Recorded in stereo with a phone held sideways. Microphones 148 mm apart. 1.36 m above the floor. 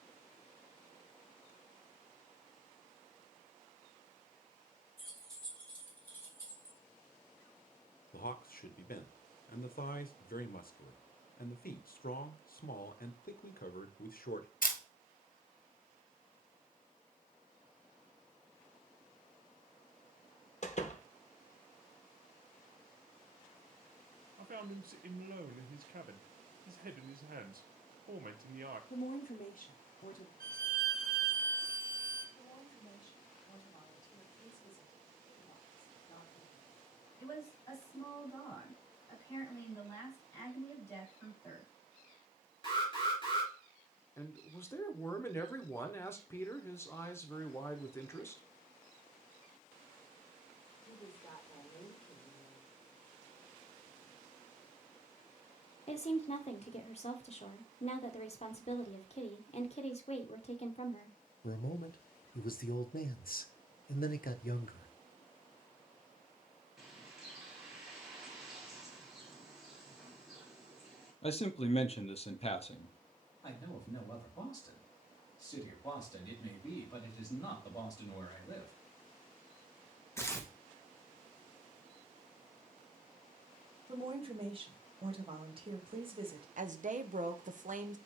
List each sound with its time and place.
5.0 s keys jangling: centre (ahead or behind), 4 m; by 6.8 s 25° left (ahead or behind), 3 m
8.1 s a man speaking: 80° left, 0.7 m
14.6 s a camera shutter: 70° left (ahead or behind), 0.8 m
20.6 s a door slam: 50° left (ahead or behind), 0.8 m
24.4 s a man speaking: 75° right (ahead or behind), 0.9 m
28.9 s a woman speaking: 60° left (ahead or behind), 0.7 m
30.4 s a violin: 70° right (ahead or behind), 1.1 m
32.4 s a woman speaking: 30° left (ahead or behind), 3 m
37.2 s a woman speaking: 20° left (ahead or behind), 6 m
42.6 s an alarm: 35° left (ahead or behind), 3.5 m
44.2 s a man speaking: 15° left (ahead or behind), 0.9 m
50.9 s a woman speaking: 15° left (ahead or behind), 4 m
55.9 s a woman speaking: 45° left (ahead or behind), 1.0 m
61.4 s a man speaking: 75° left (ahead or behind), 0.6 m
66.8 s a bird: 5° right (ahead or behind), 4 m
71.2 s a man speaking: 45° left (ahead or behind), 0.6 m
73.4 s a man speaking: 25° left (ahead or behind), 3.5 m
80.2 s tearing paper: 15° left (ahead or behind), 0.9 m
83.9 s a woman speaking: 40° right (ahead or behind), 1.5 m
86.6 s a woman speaking: 60° right (ahead or behind), 0.8 m